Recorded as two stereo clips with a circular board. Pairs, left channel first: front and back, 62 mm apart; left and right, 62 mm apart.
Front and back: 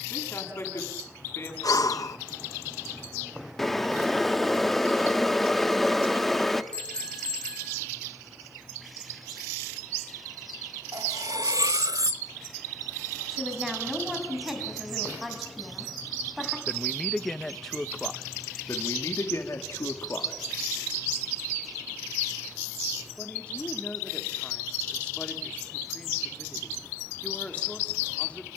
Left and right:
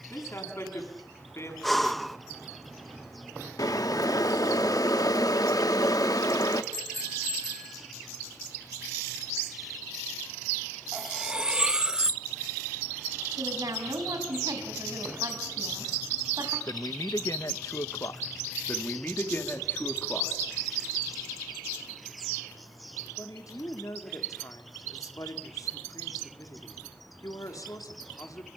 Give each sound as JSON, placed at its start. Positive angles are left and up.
{"t": 0.1, "sound": "a man speaking", "azimuth_deg": 45, "distance_m": 7.5}
{"t": 1.6, "sound": "breathing", "azimuth_deg": 5, "distance_m": 0.8}
{"t": 3.6, "sound": "boiling", "azimuth_deg": 85, "distance_m": 1.3}
{"t": 6.7, "sound": "a bicycle bell", "azimuth_deg": -70, "distance_m": 8.0}
{"t": 10.9, "sound": "cutlery clinking", "azimuth_deg": -165, "distance_m": 0.6}
{"t": 13.3, "sound": "a woman speaking", "azimuth_deg": -95, "distance_m": 6.5}
{"t": 16.7, "sound": "a man speaking", "azimuth_deg": 85, "distance_m": 1.0}
{"t": 18.7, "sound": "a man speaking", "azimuth_deg": 35, "distance_m": 2.5}
{"t": 23.2, "sound": "a woman speaking", "azimuth_deg": 70, "distance_m": 3.0}